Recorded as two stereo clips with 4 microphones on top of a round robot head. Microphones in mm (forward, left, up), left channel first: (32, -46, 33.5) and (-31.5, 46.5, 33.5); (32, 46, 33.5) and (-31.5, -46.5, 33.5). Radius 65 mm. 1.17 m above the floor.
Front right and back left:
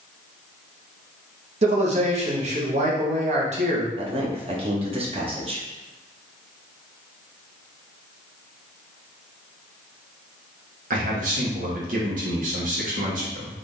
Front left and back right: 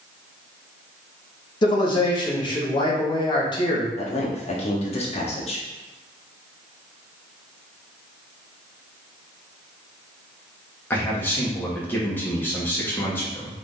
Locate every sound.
1.6 s a man speaking: 105° left, 1.6 m
4.0 s a man speaking: 85° left, 1.4 m
10.9 s a man speaking: 130° left, 1.7 m